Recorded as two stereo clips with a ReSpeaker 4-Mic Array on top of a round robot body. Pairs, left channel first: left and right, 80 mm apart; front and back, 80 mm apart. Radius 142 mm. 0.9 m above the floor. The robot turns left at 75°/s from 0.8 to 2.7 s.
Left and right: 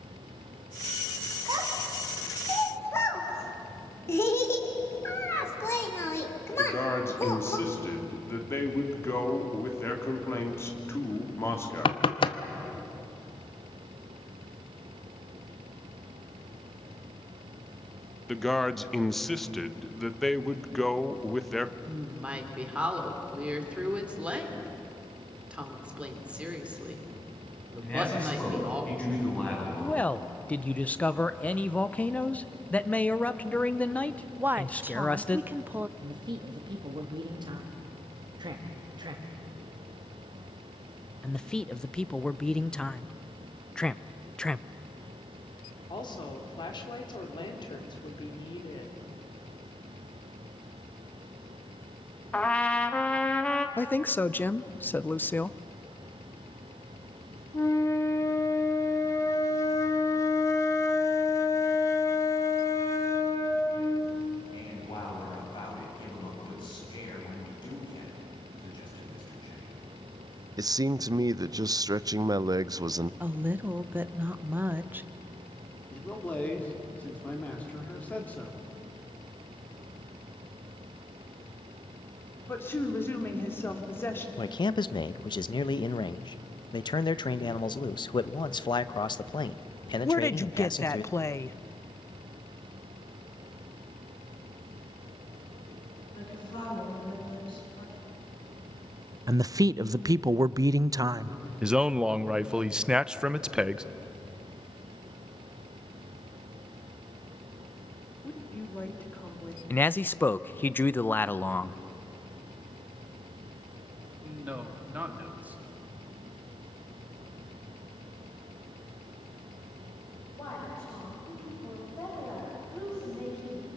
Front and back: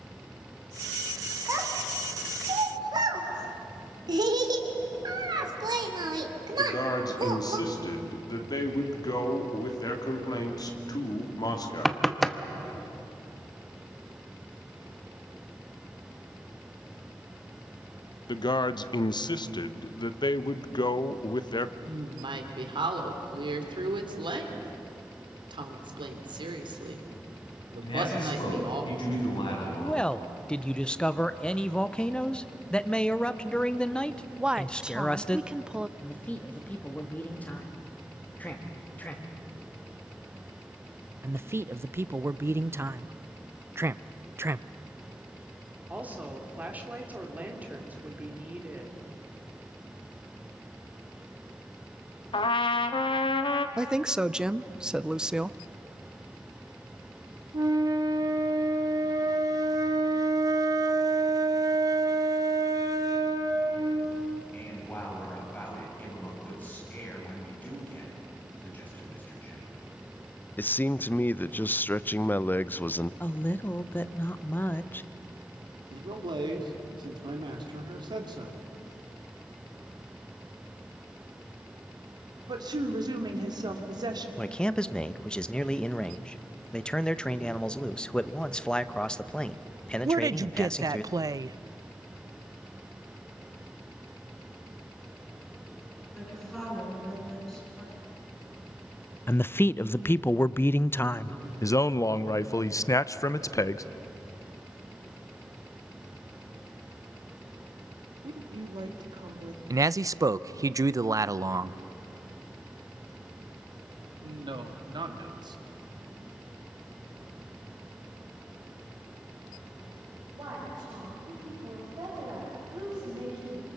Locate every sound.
1.5 s a child speaking: 120° right, 3 m; by 7.6 s 150° left, 3 m
6.6 s a man speaking: 35° left, 3 m
11.8 s knocking: 90° left, 0.8 m
18.3 s a man speaking: straight ahead, 1.0 m
21.8 s a woman speaking: 165° right, 3 m
27.8 s a man speaking: 15° left, 7 m
29.8 s a man speaking: 55° left, 0.9 m
34.4 s a woman speaking: 115° right, 0.8 m
36.0 s a man speaking: 70° right, 1.7 m
41.2 s a man speaking: 160° left, 0.7 m
45.9 s a woman speaking: 110° left, 3 m
52.3 s a trumpet: 15° left, 0.7 m
53.8 s a woman speaking: 115° left, 0.6 m
57.5 s a flute: 140° left, 1.5 m
64.5 s a man speaking: 70° left, 8.5 m
70.6 s a man speaking: 60° right, 0.5 m
73.2 s a woman speaking: 45° right, 1.0 m
75.9 s a man speaking: 160° left, 2.5 m
82.5 s a woman speaking: 150° left, 2.5 m
84.4 s a man speaking: 80° left, 0.8 m
90.0 s a woman speaking: 145° left, 0.5 m
96.1 s a woman speaking: 85° left, 9.5 m
99.3 s a man speaking: 55° right, 0.6 m
101.6 s a man speaking: 15° right, 0.8 m
108.2 s a woman speaking: 160° left, 2.5 m
109.7 s a man speaking: 150° left, 0.6 m
114.2 s a man speaking: 160° right, 2.5 m
120.3 s a woman speaking: 135° left, 7 m